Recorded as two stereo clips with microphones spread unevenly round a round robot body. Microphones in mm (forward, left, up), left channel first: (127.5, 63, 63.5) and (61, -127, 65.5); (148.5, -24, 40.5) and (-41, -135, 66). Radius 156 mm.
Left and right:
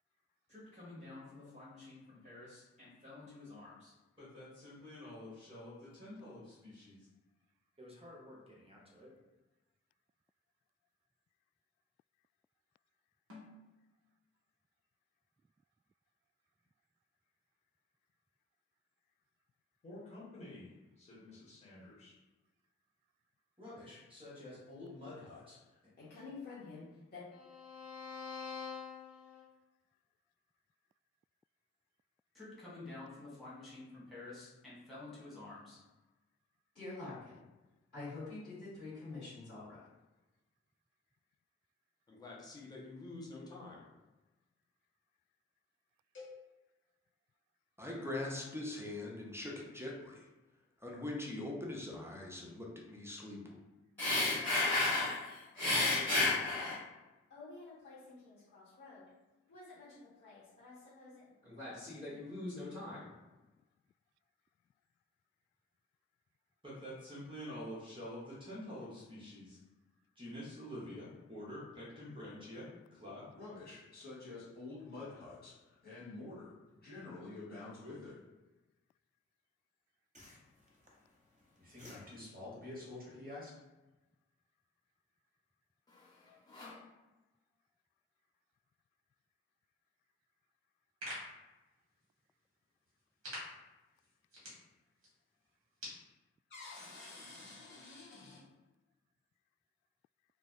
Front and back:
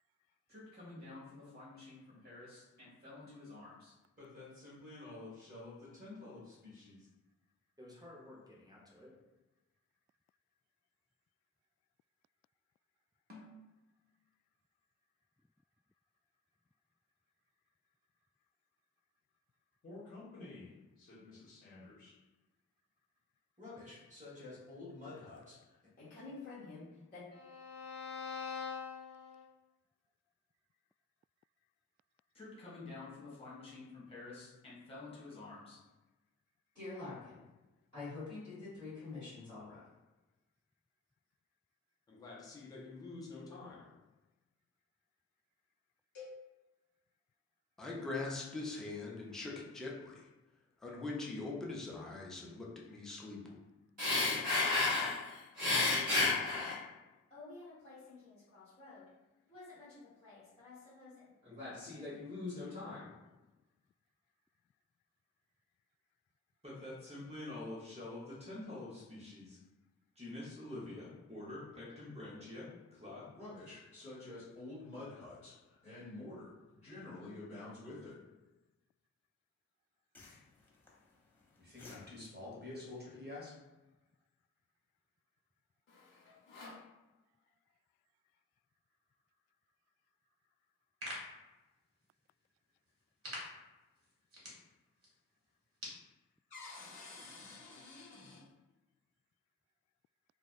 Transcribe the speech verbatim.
tripped coming down from the flying machine from Paris, and fell into his arms. But that's simply an olive shell of the tent olive species. It was hard work getting out to it. More company, said Missus Sanders. Rubbish, such as old mud huts. And coming from him, that... tripped coming down from the flying machine from Paris, and fell into his arms. Dear Larkin, I hope you did the three commissions all right. I'm glad to see that you lose no time. I grasped his hand and shook it gently, on which he opened his eyes and looked at me sleepily. Oh, we had a place in King's Cross Road. It wasn't much of a place, but I suppose it... I'm glad to see that you lose no time. But that's simply an olive shell of the tent olive species. Genus Olivia, order Pectenbranchia, class... Rubbish, such as old mud huts and mortar, generally abounds with it. You think I'm too small to be a soldier, he asked?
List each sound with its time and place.
0.5 s a man speaking: 145° right, 1.2 m
4.2 s a man speaking: 150° right, 1.1 m
7.8 s a man speaking: 80° right, 0.7 m
13.3 s a snare drum: 105° right, 0.5 m
19.8 s a man speaking: 25° left, 0.9 m
23.6 s a man speaking: 135° right, 1.0 m
26.0 s a woman speaking: 50° left, 0.8 m
27.3 s a violin: 170° left, 0.6 m
32.4 s a man speaking: 20° right, 1.2 m
36.8 s a woman speaking: 125° left, 1.3 m
42.1 s a man speaking: 35° left, 0.6 m
46.1 s a cowbell: 60° left, 1.1 m
47.8 s a man speaking: 40° right, 0.5 m
54.0 s breathing: 155° left, 0.6 m
57.3 s a woman speaking: 80° left, 1.2 m
61.4 s a man speaking: 140° left, 1.0 m
66.6 s a man speaking: 120° right, 0.7 m
73.3 s a man speaking: 70° left, 1.6 m
80.2 s a whoosh: 50° right, 0.7 m
81.6 s a man speaking: 120° right, 0.9 m
85.9 s sawing: straight ahead, 0.6 m
91.0 s a pop: 125° right, 0.8 m
96.5 s a cupboard door: 80° left, 1.4 m